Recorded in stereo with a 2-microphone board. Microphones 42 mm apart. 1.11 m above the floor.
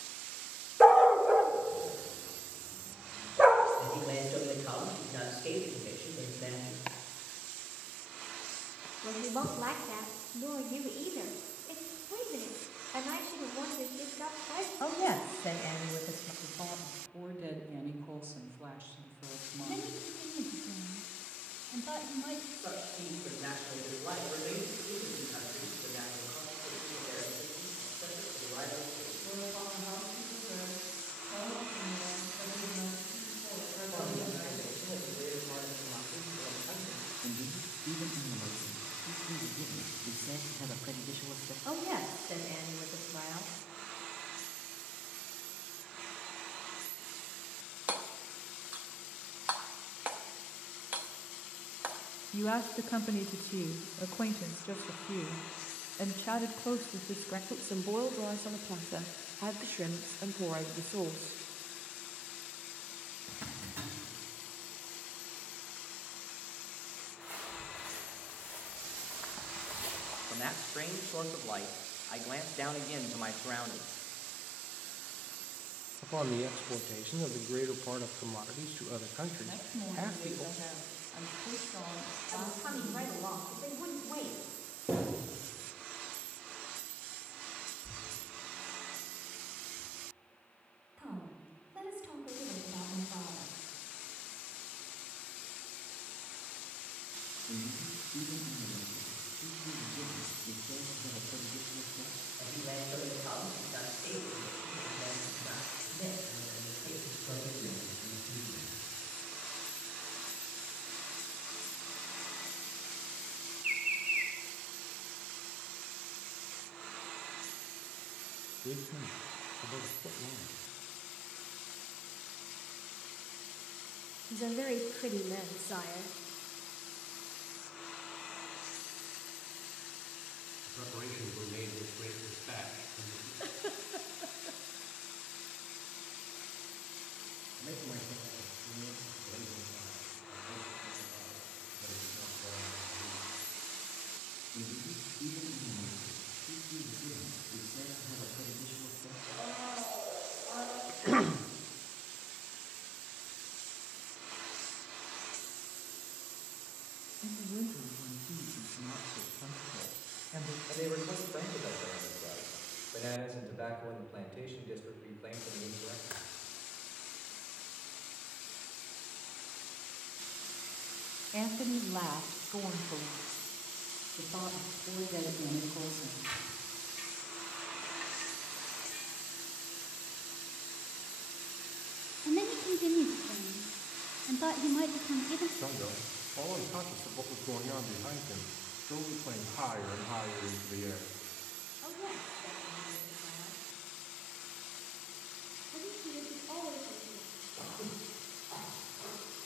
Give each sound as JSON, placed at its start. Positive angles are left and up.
{"t": 0.8, "sound": "a dog barking", "side_deg": -10, "distance_m": 1.1}
{"t": 3.8, "sound": "a man speaking", "side_deg": -50, "distance_m": 3.0}
{"t": 6.9, "sound": "chopping", "side_deg": 25, "distance_m": 0.6}
{"t": 9.0, "sound": "a woman speaking", "side_deg": -60, "distance_m": 1.8}
{"t": 14.8, "sound": "a woman speaking", "side_deg": 85, "distance_m": 1.0}
{"t": 16.4, "sound": "a woman speaking", "side_deg": -50, "distance_m": 1.8}
{"t": 19.6, "sound": "a woman speaking", "side_deg": -10, "distance_m": 1.1}
{"t": 22.5, "sound": "a man speaking", "side_deg": -65, "distance_m": 5.5}
{"t": 29.2, "sound": "a woman speaking", "side_deg": -30, "distance_m": 4.5}
{"t": 33.8, "sound": "a man speaking", "side_deg": -85, "distance_m": 3.5}
{"t": 37.2, "sound": "a man speaking", "side_deg": -50, "distance_m": 1.1}
{"t": 41.6, "sound": "a woman speaking", "side_deg": -85, "distance_m": 1.6}
{"t": 47.9, "sound": "hammering", "side_deg": -45, "distance_m": 0.7}
{"t": 52.3, "sound": "a woman speaking", "side_deg": 50, "distance_m": 0.5}
{"t": 57.5, "sound": "a woman speaking", "side_deg": -55, "distance_m": 0.6}
{"t": 63.3, "sound": "a zipper", "side_deg": -65, "distance_m": 1.8}
{"t": 67.2, "sound": "footsteps", "side_deg": -35, "distance_m": 5.5}
{"t": 70.3, "sound": "a man speaking", "side_deg": 15, "distance_m": 0.9}
{"t": 76.0, "sound": "a man speaking", "side_deg": -40, "distance_m": 0.6}
{"t": 79.5, "sound": "a woman speaking", "side_deg": -30, "distance_m": 1.9}
{"t": 82.3, "sound": "a woman speaking", "side_deg": -80, "distance_m": 3.0}
{"t": 84.9, "sound": "a thud", "side_deg": -80, "distance_m": 4.5}
{"t": 87.8, "sound": "tearing paper", "side_deg": -10, "distance_m": 2.5}
{"t": 91.0, "sound": "a woman speaking", "side_deg": -45, "distance_m": 4.0}
{"t": 97.5, "sound": "a man speaking", "side_deg": -75, "distance_m": 1.6}
{"t": 102.4, "sound": "a man speaking", "side_deg": -75, "distance_m": 5.0}
{"t": 107.0, "sound": "a man speaking", "side_deg": -30, "distance_m": 4.0}
{"t": 113.6, "sound": "a bird", "side_deg": -25, "distance_m": 1.3}
{"t": 118.6, "sound": "a man speaking", "side_deg": -40, "distance_m": 0.6}
{"t": 124.3, "sound": "a woman speaking", "side_deg": 10, "distance_m": 1.0}
{"t": 130.7, "sound": "a man speaking", "side_deg": -35, "distance_m": 2.5}
{"t": 133.4, "sound": "a giggle", "side_deg": 15, "distance_m": 0.7}
{"t": 137.6, "sound": "a man speaking", "side_deg": -75, "distance_m": 2.0}
{"t": 144.5, "sound": "a man speaking", "side_deg": -75, "distance_m": 1.9}
{"t": 149.3, "sound": "a blender", "side_deg": -60, "distance_m": 5.0}
{"t": 150.9, "sound": "a cough", "side_deg": -5, "distance_m": 0.5}
{"t": 157.2, "sound": "a woman speaking", "side_deg": -75, "distance_m": 0.9}
{"t": 160.7, "sound": "a man speaking", "side_deg": -30, "distance_m": 3.5}
{"t": 166.1, "sound": "typing on a keyboard", "side_deg": -50, "distance_m": 2.0}
{"t": 171.3, "sound": "a woman speaking", "side_deg": -20, "distance_m": 0.6}
{"t": 174.2, "sound": "a woman speaking", "side_deg": -55, "distance_m": 2.0}
{"t": 176.2, "sound": "a squeak", "side_deg": -30, "distance_m": 1.4}
{"t": 182.2, "sound": "a woman speaking", "side_deg": 20, "distance_m": 0.7}
{"t": 185.6, "sound": "a man speaking", "side_deg": -50, "distance_m": 1.2}
{"t": 191.8, "sound": "a woman speaking", "side_deg": -50, "distance_m": 1.9}
{"t": 195.7, "sound": "a woman speaking", "side_deg": -60, "distance_m": 2.5}
{"t": 197.6, "sound": "throat clearing", "side_deg": -65, "distance_m": 2.5}